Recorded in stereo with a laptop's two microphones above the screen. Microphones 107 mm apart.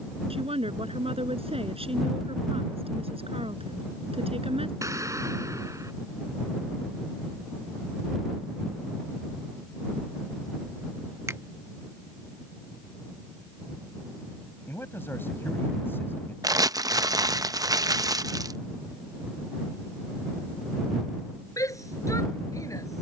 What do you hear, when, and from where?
0.3 s a woman speaking: 65° right (ahead or behind)
4.8 s an explosion: 30° right (ahead or behind)
11.3 s a finger snap: 25° right (ahead or behind)
14.7 s a man speaking: 20° left (ahead or behind)
16.4 s crumpling: 35° right (ahead or behind)
21.6 s a shout: 30° left (ahead or behind)